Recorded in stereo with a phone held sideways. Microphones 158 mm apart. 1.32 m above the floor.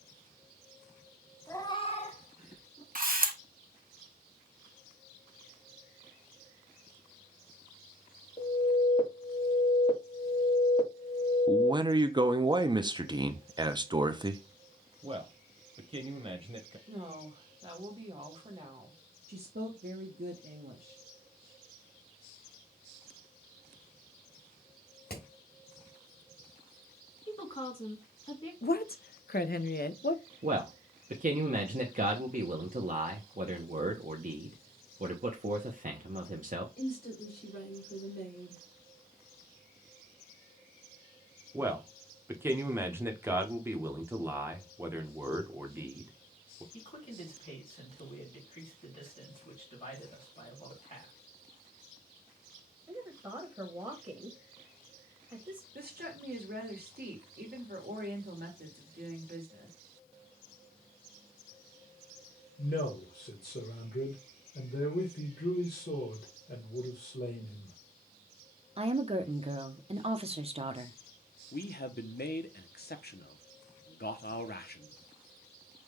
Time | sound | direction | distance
1.5 | a cat meowing | 10° left (ahead or behind) | 0.6 m
3.0 | a camera shutter | 60° right (ahead or behind) | 0.8 m
8.4 | an alarm | 45° left (ahead or behind) | 1.4 m
11.5 | a man speaking | 25° right (ahead or behind) | 0.5 m
15.0 | a man speaking | 35° right (ahead or behind) | 1.0 m
16.9 | a woman speaking | 35° right (ahead or behind) | 1.2 m
19.3 | a woman speaking | 65° right (ahead or behind) | 0.8 m
25.1 | hammering | 70° left (ahead or behind) | 1.8 m
27.3 | a woman speaking | 35° left (ahead or behind) | 1.7 m
28.6 | a woman speaking | 70° left (ahead or behind) | 0.5 m
30.4 | a man speaking | 55° right (ahead or behind) | 0.7 m
36.8 | a woman speaking | 70° left (ahead or behind) | 2.5 m
41.5 | a man speaking | 15° right (ahead or behind) | 0.8 m
46.7 | a man speaking | 50° left (ahead or behind) | 2.5 m
52.9 | a woman speaking | 25° right (ahead or behind) | 1.1 m
55.8 | a woman speaking | 70° right (ahead or behind) | 1.4 m
62.6 | a man speaking | 75° left (ahead or behind) | 1.4 m
68.8 | a woman speaking | 35° right (ahead or behind) | 0.6 m
71.5 | a man speaking | 75° left (ahead or behind) | 0.7 m